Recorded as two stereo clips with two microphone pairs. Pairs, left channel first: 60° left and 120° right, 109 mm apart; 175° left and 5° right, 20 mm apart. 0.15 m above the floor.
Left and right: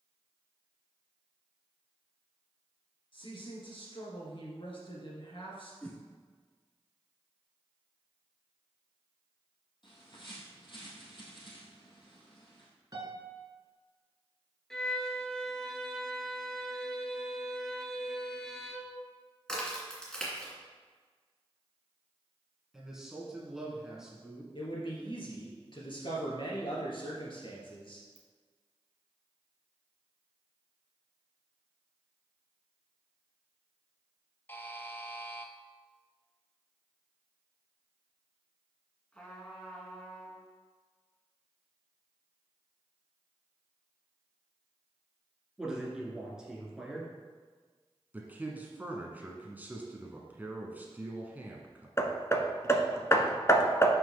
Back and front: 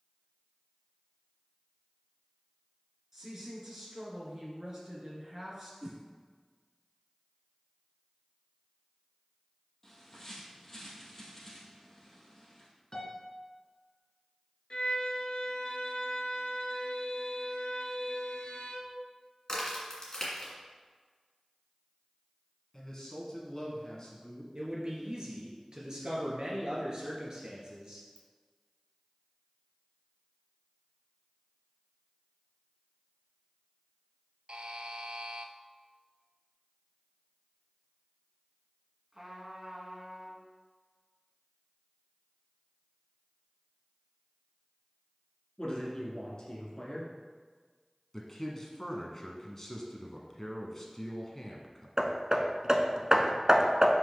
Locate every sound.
3.1 s a woman speaking: 55° left, 2 m
5.8 s a whoosh: 5° right, 1.1 m
9.8 s a bird: 100° left, 1.8 m
12.9 s a piano: 140° right, 1.1 m
14.7 s a violin: 145° left, 0.7 m
19.5 s a crack: 135° left, 1.9 m
22.7 s a man speaking: 160° left, 1.5 m
24.6 s a man speaking: 40° left, 2 m
28.1 s a ringtone: 165° left, 1.3 m
34.5 s a buzzer: 5° right, 0.6 m
39.1 s a trumpet: straight ahead, 1.3 m
45.6 s a man speaking: 160° left, 1.8 m
48.1 s a man speaking: 155° right, 1.0 m
52.0 s hammering: 15° left, 0.6 m